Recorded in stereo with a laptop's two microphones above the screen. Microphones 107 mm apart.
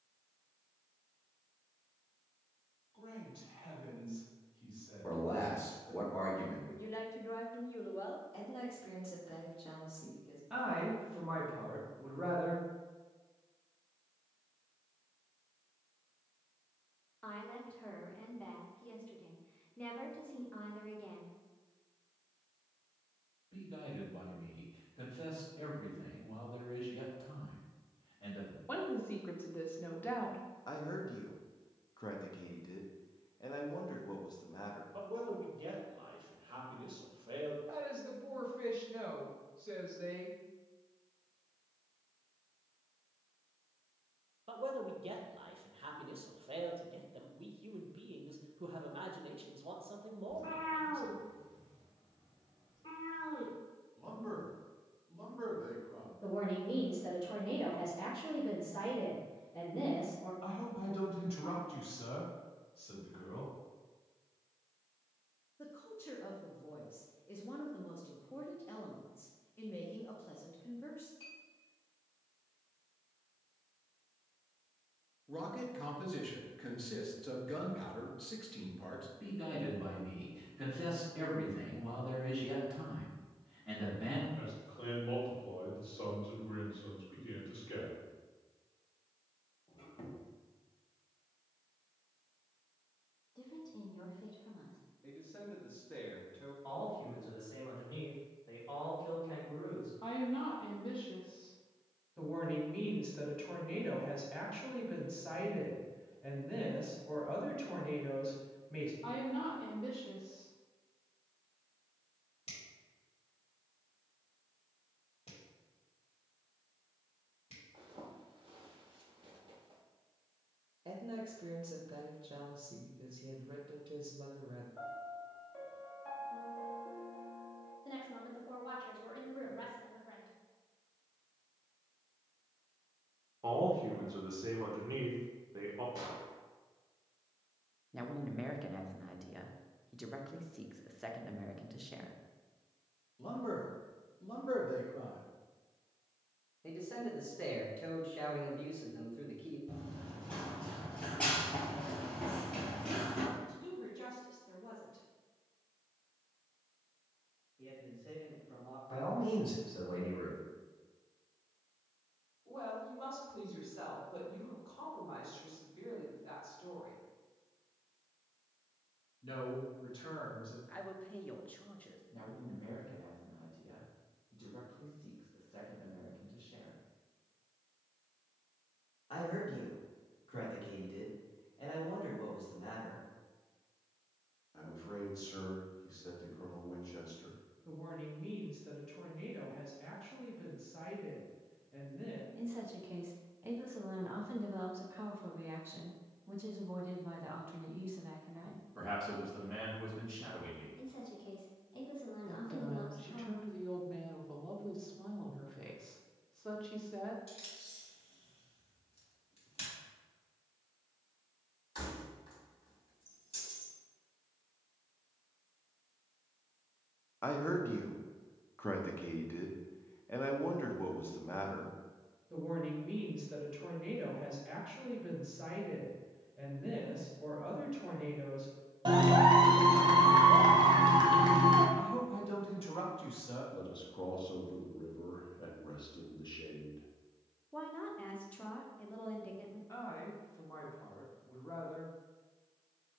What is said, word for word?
Or less, what argument? Would you like to drive the mule well? Edna experienced a pang of jealousy because I, for my part, would rather. I left her and Beth yesterday, never to see either again. Be guided by me. Confess everything while there is yet time. And of One of the secrets of this, no doubt. I heard you, cried the katydid, and I wondered what was the matter. But whether we get life and happiness or fail, How does the poor fish know? Says they. But whether we get life and happiness or fail to get them, we human beings who have imaginations want something more than wings. Lumber! Lumber, they cry. The warning means that a tornado has actually been sighted, and this, or I hope I don't interrupt you, sir, said the girl. The culture of the voice is one of the most important elements in making a pleasant converse. Rocket composition consists of gunpowder, sixteen parts. Be guided by me. Confess everything while there is yet time. And abandon. As the clan multiplied, the sons and grandsons began to scatter. Different in your fate from us. They descended the stair, to All humans are the same underneath. They all killed kangaroos. I am not ambitious. The warning means that a tornado has actually been sighted, and this, or other tornadoes, may. I am not ambitious. Edna experienced a pang of jealousy because he had ripped into his leatherette. The next moment, the four watchers were in the room wrestling with Rent. All humans are the same underneath. They all. Now, when an American has an idea, he directly seeks a second American to share it. Lumber! Lumber, they cry. They descended the stair, Toad shouting abuse at them through the key. To do her justice, there wasn't. He had been saving it from off. By all means, said Lady Ruth. Well, you must please yourself, but you have compromised her severely with that story. No returns. I will pay your charges. Now, when an American has an idea, he directly seeks a second American to share it. I heard you, cried the katydid, and I wondered what was the matter. I'm afraid, sir, he said to Colonel Winchester. The warning means that a tornado has actually been sighted, and this. In such a case, Apis alone often develops a powerful reaction, which is avoided by the alternate use of acronine. Perhaps it was the man who has been shadowing me. In such a case, Apis alone and often then develops she a powerful. Turned to the old man with a lovely smile on her face. Such, he said. I heard you, cried the katydid, and I wondered what was the matter. The warning means that a tornado has actually been sighted, and this, or other tornadoes. I hope I don't interrupt you, sir. Let us cross over the river and rest in the shade. Why not? Asked Trot, a little indignantly. I, for my part, would rather.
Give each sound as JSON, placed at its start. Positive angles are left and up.
{"t": 2.9, "sound": "a man speaking", "side_deg": 60, "distance_m": 1.9}
{"t": 5.0, "sound": "a man speaking", "side_deg": 25, "distance_m": 1.2}
{"t": 6.7, "sound": "a woman speaking", "side_deg": 30, "distance_m": 0.6}
{"t": 8.3, "sound": "a woman speaking", "side_deg": 60, "distance_m": 1.5}
{"t": 10.5, "sound": "a man speaking", "side_deg": -5, "distance_m": 0.7}
{"t": 17.2, "sound": "a woman speaking", "side_deg": 15, "distance_m": 0.7}
{"t": 23.5, "sound": "a man speaking", "side_deg": 65, "distance_m": 1.7}
{"t": 28.7, "sound": "a woman speaking", "side_deg": 20, "distance_m": 0.8}
{"t": 30.7, "sound": "a man speaking", "side_deg": 40, "distance_m": 0.5}
{"t": 34.9, "sound": "a man speaking", "side_deg": -45, "distance_m": 0.8}
{"t": 37.7, "sound": "a woman speaking", "side_deg": -15, "distance_m": 0.8}
{"t": 44.5, "sound": "a man speaking", "side_deg": -65, "distance_m": 0.6}
{"t": 50.3, "sound": "a cat meowing", "side_deg": 50, "distance_m": 1.3}
{"t": 54.0, "sound": "a man speaking", "side_deg": 5, "distance_m": 1.6}
{"t": 56.2, "sound": "a woman speaking", "side_deg": 40, "distance_m": 1.1}
{"t": 60.4, "sound": "a man speaking", "side_deg": 70, "distance_m": 1.7}
{"t": 65.6, "sound": "a woman speaking", "side_deg": 20, "distance_m": 0.5}
{"t": 71.2, "sound": "a clink", "side_deg": 50, "distance_m": 1.5}
{"t": 75.3, "sound": "a man speaking", "side_deg": 5, "distance_m": 0.6}
{"t": 79.2, "sound": "a man speaking", "side_deg": 0, "distance_m": 0.8}
{"t": 84.3, "sound": "a man speaking", "side_deg": 55, "distance_m": 1.8}
{"t": 89.7, "sound": "a squeak", "side_deg": 50, "distance_m": 0.6}
{"t": 93.3, "sound": "a woman speaking", "side_deg": 40, "distance_m": 0.7}
{"t": 95.0, "sound": "a man speaking", "side_deg": 15, "distance_m": 0.8}
{"t": 96.6, "sound": "a man speaking", "side_deg": 40, "distance_m": 1.7}
{"t": 100.0, "sound": "a woman speaking", "side_deg": 55, "distance_m": 0.6}
{"t": 102.2, "sound": "a woman speaking", "side_deg": 10, "distance_m": 1.5}
{"t": 109.0, "sound": "a woman speaking", "side_deg": 70, "distance_m": 1.7}
{"t": 112.5, "sound": "a finger snap", "side_deg": 85, "distance_m": 1.6}
{"t": 117.7, "sound": "a zipper", "side_deg": -50, "distance_m": 0.6}
{"t": 120.8, "sound": "a woman speaking", "side_deg": -45, "distance_m": 0.5}
{"t": 124.8, "sound": "a piano", "side_deg": 0, "distance_m": 0.9}
{"t": 127.8, "sound": "a woman speaking", "side_deg": 45, "distance_m": 1.4}
{"t": 133.4, "sound": "a man speaking", "side_deg": -35, "distance_m": 0.6}
{"t": 135.9, "sound": "an explosion", "side_deg": -35, "distance_m": 1.0}
{"t": 137.9, "sound": "a man speaking", "side_deg": 0, "distance_m": 0.6}
{"t": 143.2, "sound": "a man speaking", "side_deg": 60, "distance_m": 0.8}
{"t": 146.6, "sound": "a man speaking", "side_deg": 15, "distance_m": 1.1}
{"t": 149.7, "sound": "running footsteps", "side_deg": 10, "distance_m": 1.4}
{"t": 153.4, "sound": "a woman speaking", "side_deg": 45, "distance_m": 1.8}
{"t": 157.6, "sound": "a man speaking", "side_deg": 25, "distance_m": 1.4}
{"t": 158.9, "sound": "a man speaking", "side_deg": 65, "distance_m": 2.0}
{"t": 162.4, "sound": "a woman speaking", "side_deg": 70, "distance_m": 1.9}
{"t": 169.2, "sound": "a man speaking", "side_deg": 50, "distance_m": 1.3}
{"t": 170.7, "sound": "a man speaking", "side_deg": 15, "distance_m": 0.5}
{"t": 172.1, "sound": "a man speaking", "side_deg": 45, "distance_m": 1.1}
{"t": 179.1, "sound": "a man speaking", "side_deg": 60, "distance_m": 1.3}
{"t": 184.5, "sound": "a man speaking", "side_deg": 35, "distance_m": 1.0}
{"t": 187.7, "sound": "a woman speaking", "side_deg": 5, "distance_m": 0.6}
{"t": 192.3, "sound": "a woman speaking", "side_deg": -20, "distance_m": 0.9}
{"t": 198.8, "sound": "a man speaking", "side_deg": -10, "distance_m": 1.3}
{"t": 200.8, "sound": "a woman speaking", "side_deg": 45, "distance_m": 0.8}
{"t": 202.3, "sound": "a woman speaking", "side_deg": 5, "distance_m": 0.6}
{"t": 207.3, "sound": "tape being pulled", "side_deg": 75, "distance_m": 1.3}
{"t": 211.8, "sound": "keys jangling", "side_deg": 60, "distance_m": 1.9}
{"t": 217.2, "sound": "a man speaking", "side_deg": 20, "distance_m": 0.5}
{"t": 222.3, "sound": "a woman speaking", "side_deg": 0, "distance_m": 1.6}
{"t": 228.8, "sound": "a clap", "side_deg": -45, "distance_m": 0.6}
{"t": 231.8, "sound": "a man speaking", "side_deg": 65, "distance_m": 1.1}
{"t": 233.5, "sound": "a man speaking", "side_deg": 45, "distance_m": 0.8}
{"t": 237.5, "sound": "a woman speaking", "side_deg": 15, "distance_m": 0.6}
{"t": 239.7, "sound": "a man speaking", "side_deg": 30, "distance_m": 1.0}